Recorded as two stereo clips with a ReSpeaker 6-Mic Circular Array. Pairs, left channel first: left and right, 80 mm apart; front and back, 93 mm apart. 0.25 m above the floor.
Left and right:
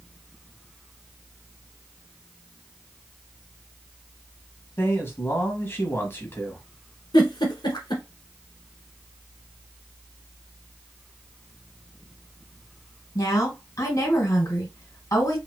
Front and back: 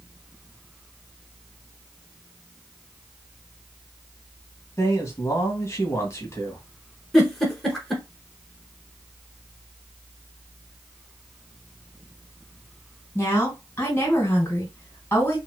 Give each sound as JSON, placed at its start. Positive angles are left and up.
{"t": 4.8, "sound": "a man speaking", "azimuth_deg": 45, "distance_m": 1.3}
{"t": 7.1, "sound": "a giggle", "azimuth_deg": 85, "distance_m": 1.2}
{"t": 13.2, "sound": "a woman speaking", "azimuth_deg": 60, "distance_m": 2.0}